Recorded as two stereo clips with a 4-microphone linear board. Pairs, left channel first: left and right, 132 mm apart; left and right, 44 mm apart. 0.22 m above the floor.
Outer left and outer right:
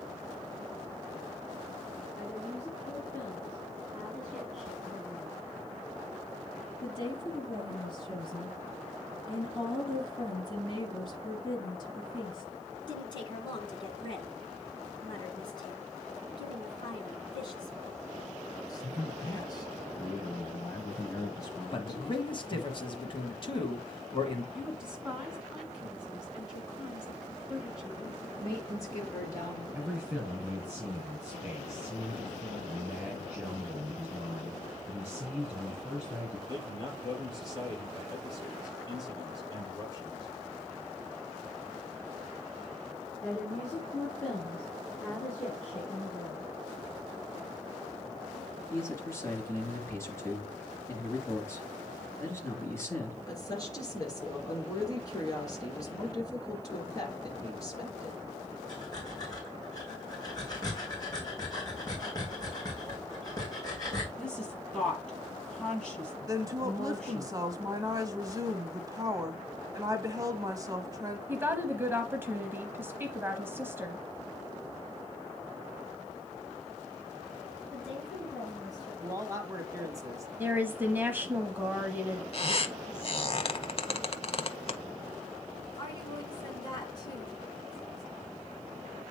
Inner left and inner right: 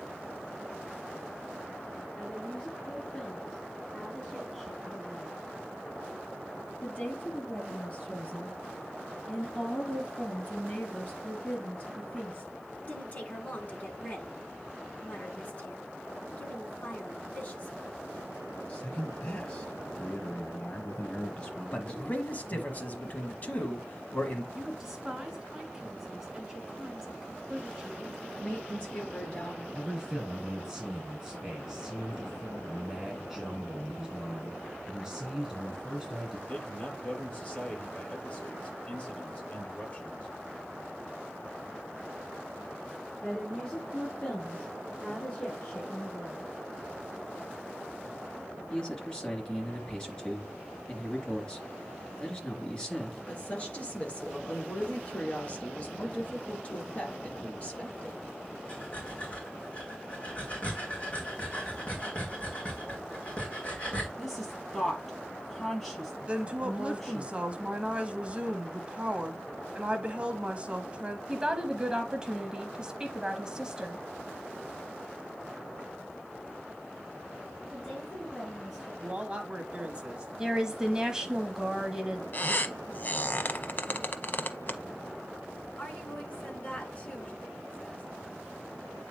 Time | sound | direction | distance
2.1 | a woman speaking | 25° left (ahead or behind) | 4.5 m
6.8 | a woman speaking | 30° left (ahead or behind) | 4.5 m
12.9 | a woman speaking | 35° left (ahead or behind) | 2.5 m
18.7 | a man speaking | 30° left (ahead or behind) | 1.0 m
21.7 | a man speaking | 40° left (ahead or behind) | 1.3 m
24.5 | a woman speaking | 5° right (ahead or behind) | 2.0 m
28.4 | a woman speaking | 25° left (ahead or behind) | 4 m
29.8 | a man speaking | 5° right (ahead or behind) | 3.5 m
36.5 | a man speaking | 25° left (ahead or behind) | 4 m
43.2 | a woman speaking | 15° left (ahead or behind) | 4 m
48.7 | a man speaking | 20° left (ahead or behind) | 3 m
53.3 | a woman speaking | 30° left (ahead or behind) | 3 m
58.7 | breathing | 30° left (ahead or behind) | 2.5 m
64.2 | a woman speaking | 5° left (ahead or behind) | 5 m
66.3 | a woman speaking | 25° right (ahead or behind) | 1.1 m
71.3 | a woman speaking | 15° right (ahead or behind) | 1.0 m
77.7 | a woman speaking | centre (ahead or behind) | 3.5 m
79.0 | a man speaking | 25° right (ahead or behind) | 1.1 m
80.4 | a woman speaking | 15° right (ahead or behind) | 1.1 m
82.3 | a squeak | 45° left (ahead or behind) | 0.6 m
85.8 | a woman speaking | 30° left (ahead or behind) | 3 m